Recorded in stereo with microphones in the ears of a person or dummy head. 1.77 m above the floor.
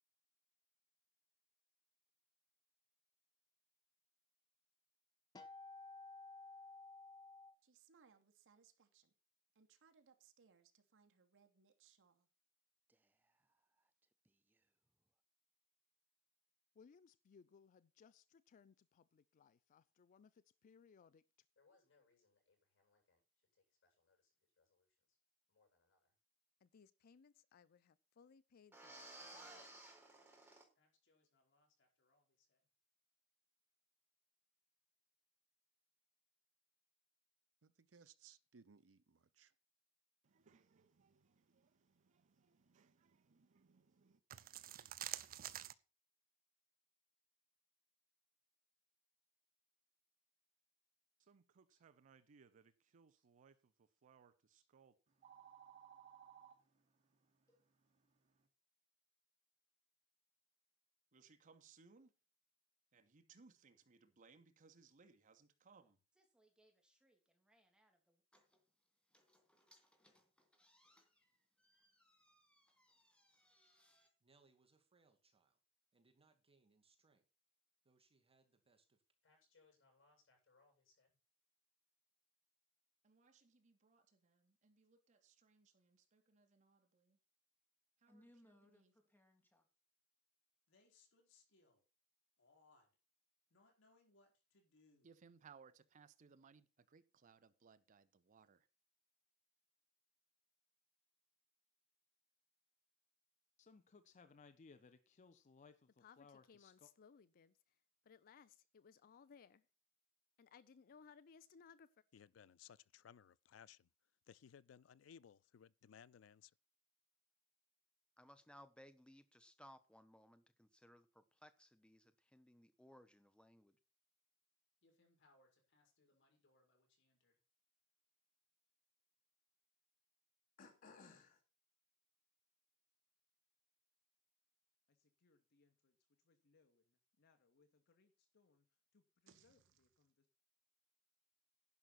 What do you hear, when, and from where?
5.3 s a guitar: 20° left (ahead or behind), 1.7 m
7.6 s a woman speaking: 75° right (ahead or behind), 2.5 m
12.9 s whispering: 10° right (ahead or behind), 0.7 m
16.8 s a woman speaking: 55° left (ahead or behind), 0.6 m
21.6 s a man speaking: 80° left, 8.5 m
26.6 s a woman speaking: 65° left (ahead or behind), 0.8 m
28.7 s a drill: 10° right (ahead or behind), 4 m
30.8 s a man speaking: 70° left (ahead or behind), 5.5 m
37.6 s a man speaking: 90° right, 1.1 m
40.2 s a child speaking: 50° right (ahead or behind), 1.5 m
44.3 s tearing paper: 50° right (ahead or behind), 0.8 m
51.2 s a man speaking: 50° right (ahead or behind), 1.0 m
55.1 s a phone ringing: 40° right (ahead or behind), 2.5 m
57.5 s a cowbell: 20° left (ahead or behind), 4 m
61.1 s a man speaking: 50° right (ahead or behind), 2.5 m
66.1 s a woman speaking: 5° right (ahead or behind), 3 m
68.3 s a squeak: 5° left (ahead or behind), 3 m
74.2 s a man speaking: 35° right (ahead or behind), 2.5 m
79.2 s a man speaking: 80° left, 8.5 m
83.0 s a woman speaking: 45° right (ahead or behind), 3.5 m
88.1 s a woman speaking: 10° left (ahead or behind), 3 m
90.7 s a man speaking: 90° left, 5.5 m
95.0 s a man speaking: 45° right (ahead or behind), 1.3 m
96.8 s a man speaking: 50° right (ahead or behind), 1.3 m
103.6 s a man speaking: 45° left (ahead or behind), 1.2 m
105.9 s a woman speaking: 60° left (ahead or behind), 1.0 m
112.1 s a man speaking: 85° left, 0.5 m
118.2 s a man speaking: 5° left (ahead or behind), 1.2 m
124.8 s a man speaking: 70° left (ahead or behind), 6.5 m
130.6 s throat clearing: 55° left (ahead or behind), 2.5 m
134.9 s a woman speaking: 70° left (ahead or behind), 2.5 m
139.3 s a pop: 75° right (ahead or behind), 1.6 m